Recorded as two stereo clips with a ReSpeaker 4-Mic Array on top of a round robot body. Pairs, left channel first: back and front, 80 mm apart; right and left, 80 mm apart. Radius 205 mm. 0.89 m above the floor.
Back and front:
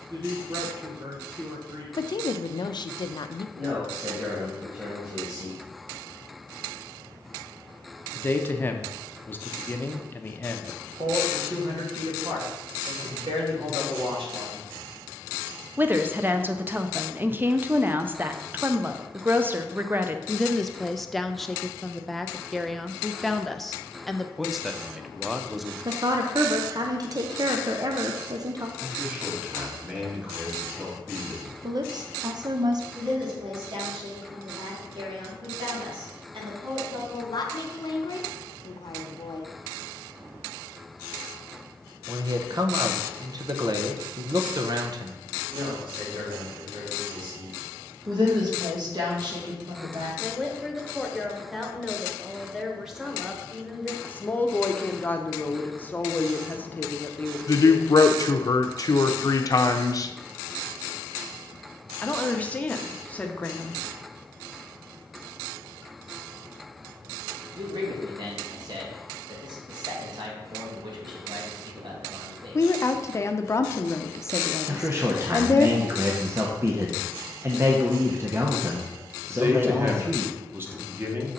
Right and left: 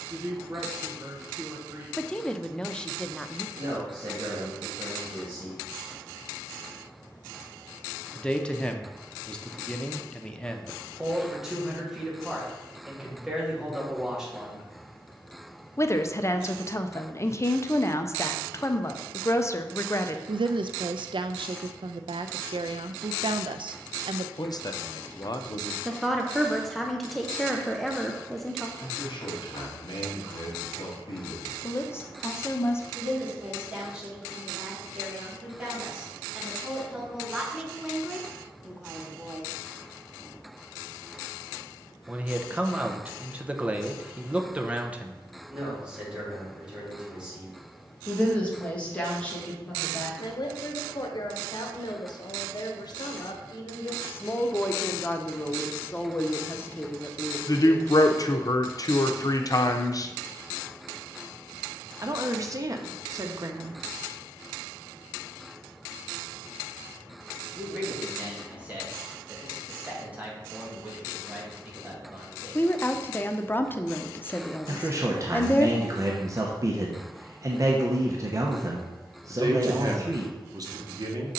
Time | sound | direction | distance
0.1 | a man speaking | 30° left | 1.0 m
2.0 | a woman speaking | 170° right | 0.6 m
3.5 | a man speaking | 65° left | 1.8 m
8.1 | a man speaking | 155° right | 0.9 m
10.8 | a man speaking | 5° left | 1.9 m
15.8 | a woman speaking | 55° right | 0.7 m
20.3 | a woman speaking | 95° left | 0.5 m
24.4 | a man speaking | 90° right | 0.8 m
25.9 | a woman speaking | 5° right | 0.8 m
28.8 | a man speaking | 70° right | 2.5 m
31.6 | a woman speaking | 30° right | 0.6 m
32.9 | a woman speaking | 15° left | 2.5 m
37.1 | a woman speaking | 170° left | 1.0 m
42.1 | a man speaking | 20° left | 0.9 m
45.5 | a man speaking | 10° left | 2.5 m
48.1 | a woman speaking | 20° right | 2.0 m
50.2 | a woman speaking | 85° right | 1.3 m
54.0 | a woman speaking | 130° right | 0.9 m
57.5 | a man speaking | 135° right | 0.6 m
62.0 | a woman speaking | 115° left | 1.0 m
67.5 | a man speaking | 20° left | 2 m
72.5 | a woman speaking | 145° right | 0.7 m
74.7 | a man speaking | 50° left | 1.0 m
79.3 | a man speaking | 60° left | 1.3 m